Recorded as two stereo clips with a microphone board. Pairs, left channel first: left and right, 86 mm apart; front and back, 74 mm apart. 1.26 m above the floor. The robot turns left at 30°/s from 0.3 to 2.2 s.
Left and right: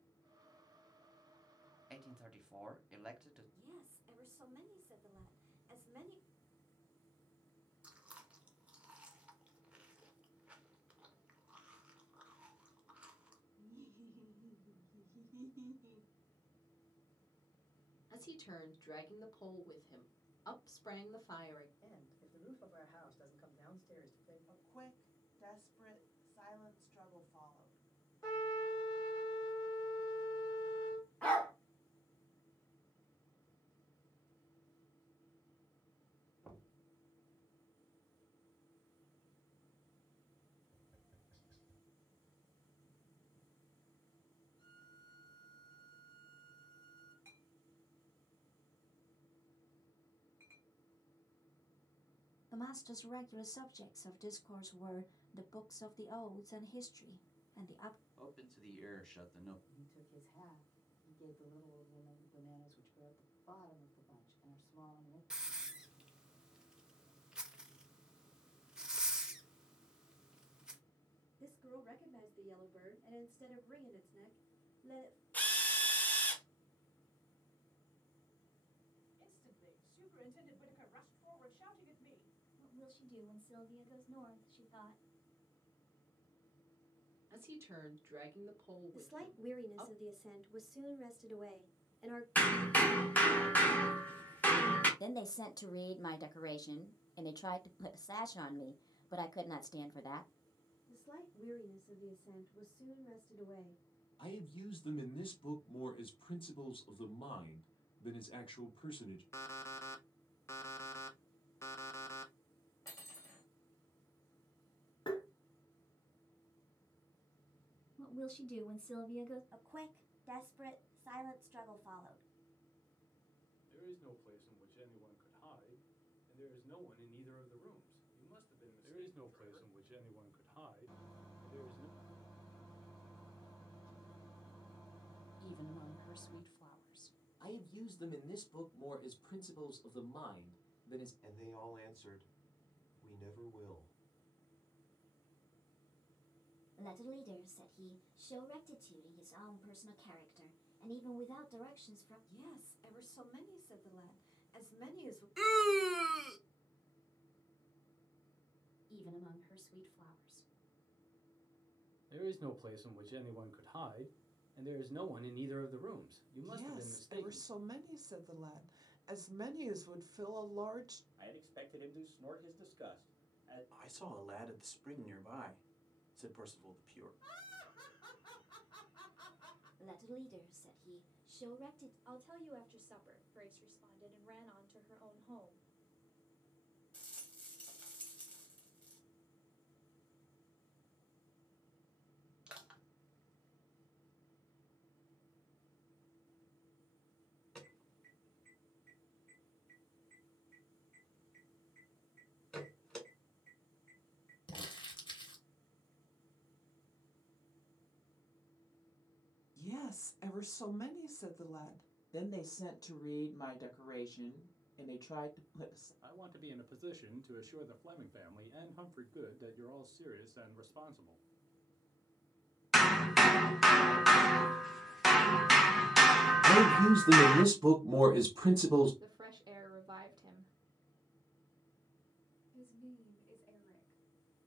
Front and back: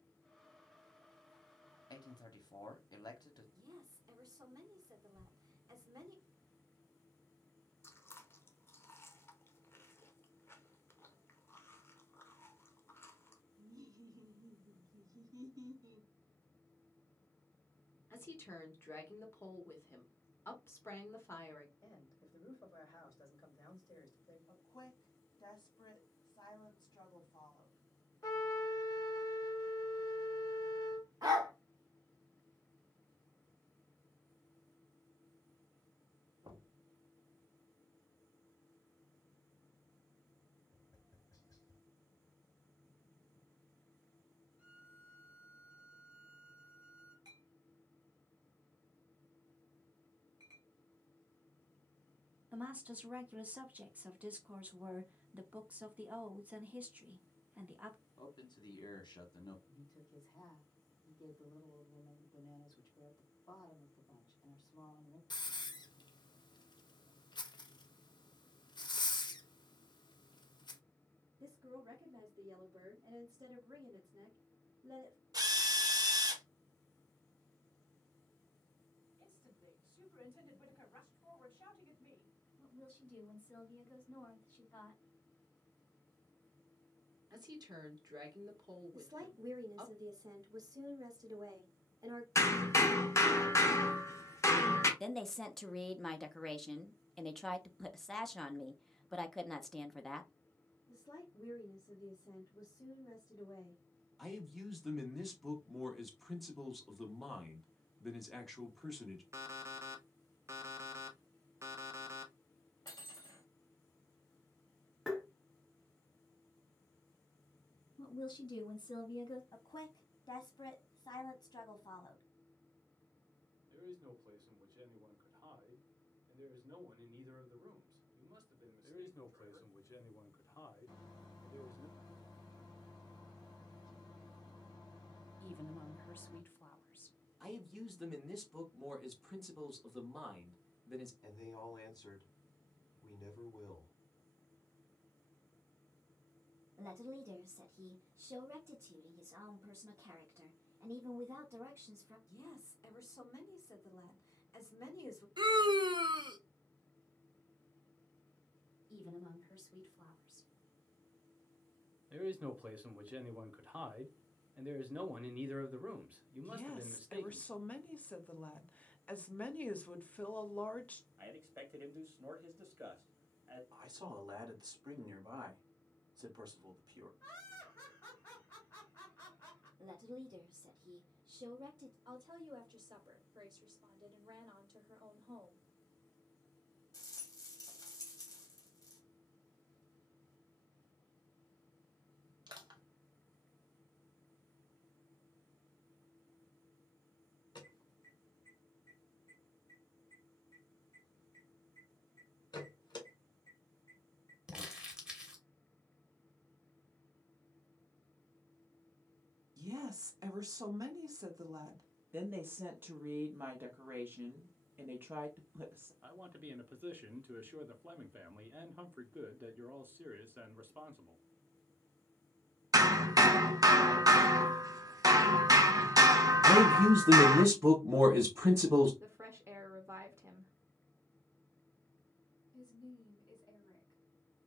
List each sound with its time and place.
1.9 s a man speaking: straight ahead, 0.8 m; by 3.5 s 10° right, 0.8 m
3.5 s a woman speaking: 150° right, 1.1 m
5.2 s a thud: 60° left, 1.6 m
7.8 s chewing: 25° right, 0.6 m
13.6 s laughter: 150° right, 0.8 m
18.1 s a woman speaking: 55° left, 0.9 m
21.8 s a man speaking: 40° left, 2 m
24.5 s a woman speaking: 25° left, 1.7 m
28.2 s a trumpet: 50° left, 1.9 m
31.2 s a dog barking: 165° left, 1.2 m
36.4 s knocking: 175° left, 1.1 m
40.7 s tapping: 20° left, 1.4 m
44.6 s a violin: 110° left, 0.9 m
47.2 s a clink: 150° right, 1.3 m
52.5 s a woman speaking: 120° left, 0.7 m
58.2 s a man speaking: 5° left, 1.0 m
59.7 s a woman speaking: 30° left, 1.9 m
65.3 s a hiss: 10° right, 0.6 m
71.4 s a woman speaking: 175° left, 1.1 m
75.3 s a drill: 160° left, 0.6 m
79.2 s a woman speaking: 60° left, 2.5 m
82.6 s a woman speaking: 65° left, 2 m
87.3 s a woman speaking: 150° right, 1.3 m
88.9 s a woman speaking: straight behind, 0.9 m
92.3 s hammering: 25° left, 0.8 m
95.0 s a woman speaking: 85° left, 0.5 m
100.9 s a woman speaking: 40° left, 0.9 m
104.2 s a man speaking: 90° left, 1.0 m
109.3 s an alarm clock: 140° left, 0.5 m
112.8 s cutlery clinking: 40° left, 2.5 m
115.1 s tapping: 90° left, 0.9 m
118.0 s a woman speaking: 15° left, 1.4 m
119.5 s a woman speaking: 10° right, 0.8 m
123.7 s a man speaking: 155° left, 1.1 m
128.8 s a man speaking: 20° right, 0.7 m
130.9 s a microwave: 35° left, 2.5 m
135.4 s a woman speaking: 65° left, 0.6 m
137.4 s a man speaking: 90° left, 0.8 m
141.2 s a man speaking: 35° left, 2.5 m
146.8 s a woman speaking: 140° left, 0.7 m
152.3 s a woman speaking: 45° left, 1.3 m
155.4 s a scream: straight behind, 0.6 m
158.9 s a woman speaking: 45° left, 2.5 m
162.1 s a man speaking: 110° right, 0.8 m
166.4 s a woman speaking: 70° right, 0.6 m
171.2 s a man speaking: 125° right, 1.3 m
173.7 s a man speaking: straight behind, 1.1 m
177.2 s laughter: 60° left, 2 m
179.8 s a woman speaking: 175° left, 1.0 m
182.1 s a woman speaking: 165° right, 1.5 m
186.9 s a rattle: 15° left, 1.3 m
192.5 s crushing: 170° right, 0.9 m
197.6 s an alarm: 10° left, 1.3 m
204.5 s crumpling: 100° left, 1.2 m
209.6 s a woman speaking: 145° left, 0.9 m
212.1 s a woman speaking: 125° left, 0.6 m
216.0 s a man speaking: 125° right, 0.5 m
222.7 s hammering: straight behind, 0.6 m
226.4 s a man speaking: 130° right, 1.2 m
229.0 s a woman speaking: 125° right, 0.7 m
232.5 s a woman speaking: 30° left, 1.9 m